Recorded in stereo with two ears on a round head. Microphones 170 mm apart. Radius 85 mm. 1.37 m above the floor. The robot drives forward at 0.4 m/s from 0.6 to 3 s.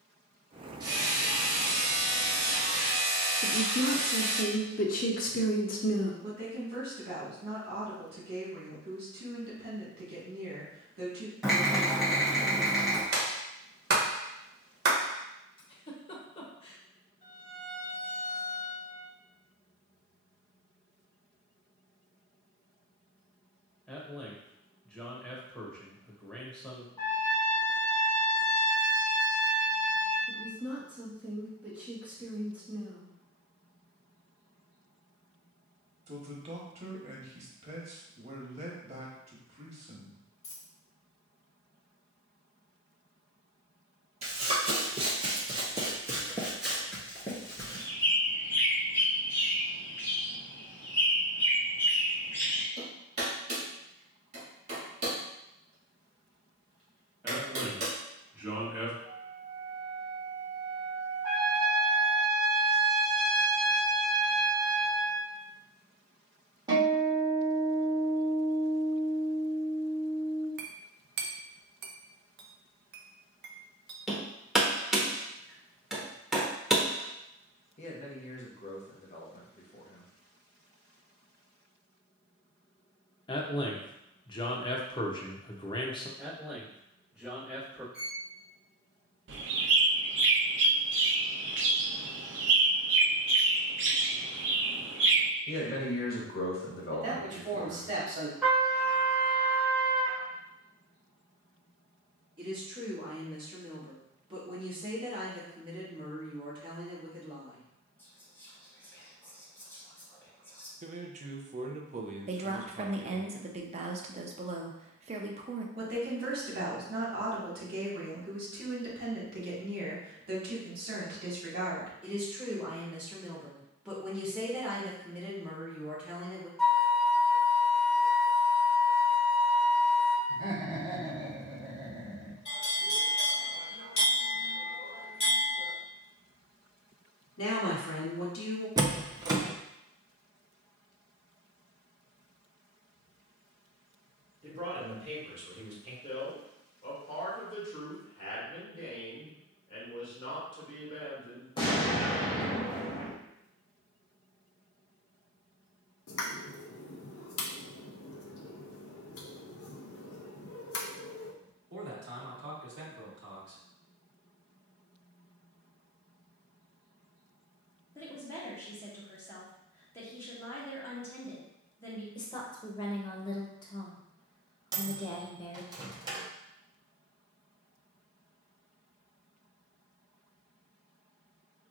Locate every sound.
0.8 s hammering: 20° right (ahead or behind), 1.0 m; by 4.4 s 15° right (ahead or behind), 1.4 m
3.4 s a woman speaking: 45° left (ahead or behind), 0.7 m
6.2 s a woman speaking: 55° right (ahead or behind), 1.6 m
11.4 s typing on a keyboard: centre (ahead or behind), 1.8 m
13.1 s a clap: 55° right (ahead or behind), 1.4 m
15.6 s a giggle: 30° left (ahead or behind), 0.8 m
17.2 s a violin: 30° left (ahead or behind), 2 m
23.9 s a man speaking: 5° left (ahead or behind), 0.8 m
27.0 s a trumpet: 15° left (ahead or behind), 0.9 m
30.3 s a woman speaking: 10° right (ahead or behind), 1.4 m
36.1 s a man speaking: 35° right (ahead or behind), 1.1 m
40.4 s a dropped coin: 35° left (ahead or behind), 1.1 m
44.2 s running footsteps: 35° right (ahead or behind), 2 m; by 47.9 s 20° left (ahead or behind), 1.5 m
47.6 s a bird: 10° left (ahead or behind), 1.4 m
52.8 s hammering: 35° right (ahead or behind), 2.0 m
57.2 s a man speaking: 10° right (ahead or behind), 1.8 m
59.0 s a flute: 45° right (ahead or behind), 1.3 m
61.2 s a trumpet: 25° right (ahead or behind), 2.0 m
66.7 s a guitar: 25° right (ahead or behind), 1.6 m
70.6 s a clink: 60° right (ahead or behind), 0.6 m
74.1 s hammering: centre (ahead or behind), 0.9 m
77.8 s a man speaking: 40° left (ahead or behind), 1.0 m
83.3 s a man speaking: 25° left (ahead or behind), 0.6 m
86.2 s a man speaking: 5° right (ahead or behind), 2 m
87.9 s a violin: 55° right (ahead or behind), 1.2 m
89.3 s a bird: 65° right (ahead or behind), 0.8 m
95.5 s a man speaking: 50° left (ahead or behind), 1.0 m
96.9 s a man speaking: 40° right (ahead or behind), 1.3 m
98.4 s a trumpet: centre (ahead or behind), 2 m
102.4 s a woman speaking: 25° right (ahead or behind), 1.7 m
108.0 s whispering: 10° left (ahead or behind), 1.5 m
110.8 s a man speaking: 40° right (ahead or behind), 0.7 m
112.3 s a woman speaking: 35° right (ahead or behind), 0.6 m
115.8 s a woman speaking: 50° right (ahead or behind), 1.7 m
122.0 s a woman speaking: 5° right (ahead or behind), 1.7 m
126.6 s a flute: centre (ahead or behind), 0.6 m
130.3 s laughter: 25° right (ahead or behind), 1.6 m
132.4 s a bell: 35° left (ahead or behind), 1.3 m
137.4 s a woman speaking: 80° left, 1.1 m
138.8 s a door slam: 20° right (ahead or behind), 0.7 m
144.4 s a man speaking: 35° right (ahead or behind), 1.9 m
146.0 s a man speaking: 25° left (ahead or behind), 1.9 m
151.6 s an explosion: 25° left (ahead or behind), 1.1 m
156.1 s a pop: 85° left, 0.6 m
161.7 s a man speaking: 60° right (ahead or behind), 1.1 m
167.9 s a woman speaking: 15° left (ahead or behind), 1.5 m
172.2 s a woman speaking: 25° left (ahead or behind), 0.8 m
174.7 s a microwave: 20° right (ahead or behind), 0.5 m